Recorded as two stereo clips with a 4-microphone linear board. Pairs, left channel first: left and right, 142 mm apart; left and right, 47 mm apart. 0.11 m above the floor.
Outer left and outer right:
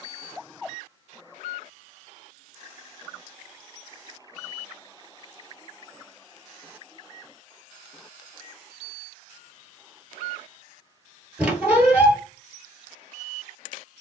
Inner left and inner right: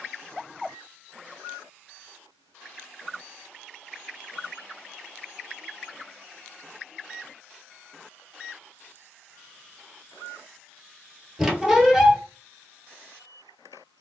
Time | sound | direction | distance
11.4 | a squeak | 10° right (ahead or behind) | 0.8 m